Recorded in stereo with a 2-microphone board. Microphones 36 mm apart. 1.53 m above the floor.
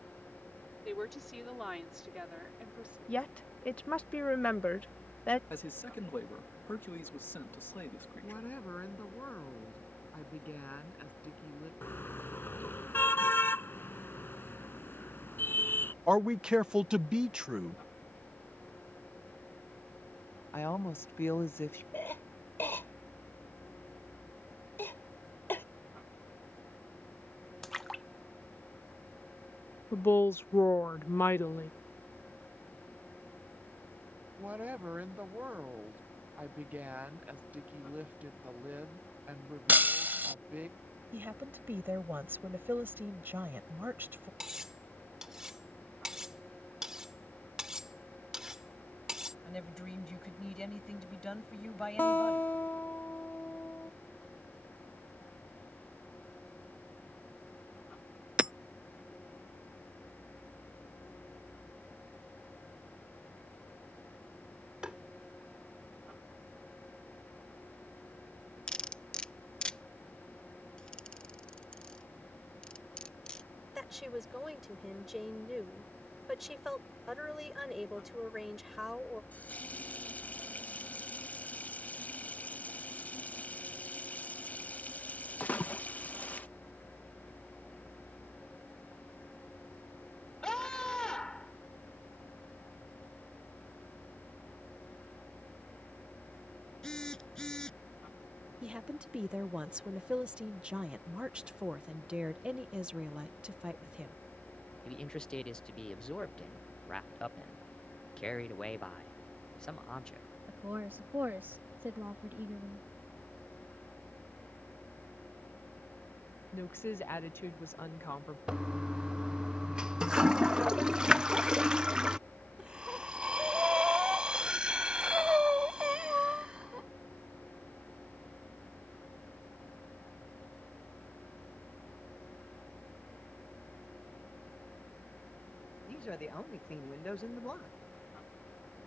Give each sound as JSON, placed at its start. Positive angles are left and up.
{"t": 0.8, "sound": "a woman speaking", "side_deg": 10}
{"t": 3.1, "sound": "a woman speaking", "side_deg": 35}
{"t": 5.5, "sound": "a man speaking", "side_deg": 70}
{"t": 8.2, "sound": "a woman speaking", "side_deg": 45}
{"t": 11.8, "sound": "a car horn", "side_deg": 65}
{"t": 16.1, "sound": "a man speaking", "side_deg": -20}
{"t": 20.5, "sound": "a woman speaking", "side_deg": 80}
{"t": 21.9, "sound": "a cough", "side_deg": 70}
{"t": 27.6, "sound": "a splash", "side_deg": 5}
{"t": 29.9, "sound": "a woman speaking", "side_deg": 80}
{"t": 34.4, "sound": "a woman speaking", "side_deg": -45}
{"t": 39.7, "sound": "breaking glass", "side_deg": -55}
{"t": 41.1, "sound": "a woman speaking", "side_deg": -60}
{"t": 44.4, "sound": "cutlery clinking", "side_deg": -15}
{"t": 49.5, "sound": "a woman speaking", "side_deg": 15}
{"t": 52.0, "sound": "a guitar", "side_deg": 55}
{"t": 58.4, "sound": "hammering", "side_deg": -30}
{"t": 64.8, "sound": "tapping", "side_deg": -20}
{"t": 68.7, "sound": "cutlery clinking", "side_deg": 25}
{"t": 73.8, "sound": "a woman speaking", "side_deg": -5}
{"t": 79.3, "sound": "a running tap", "side_deg": 45}
{"t": 85.4, "sound": "a splash", "side_deg": 45}
{"t": 90.4, "sound": "a scream", "side_deg": 20}
{"t": 96.8, "sound": "a phone buzzing", "side_deg": 15}
{"t": 98.6, "sound": "a woman speaking", "side_deg": -25}
{"t": 104.8, "sound": "a man speaking", "side_deg": 25}
{"t": 110.5, "sound": "a woman speaking", "side_deg": -65}
{"t": 116.5, "sound": "a woman speaking", "side_deg": 75}
{"t": 118.5, "sound": "a toilet flushing", "side_deg": -25}
{"t": 122.6, "sound": "breathing", "side_deg": -25}
{"t": 135.9, "sound": "a man speaking", "side_deg": 30}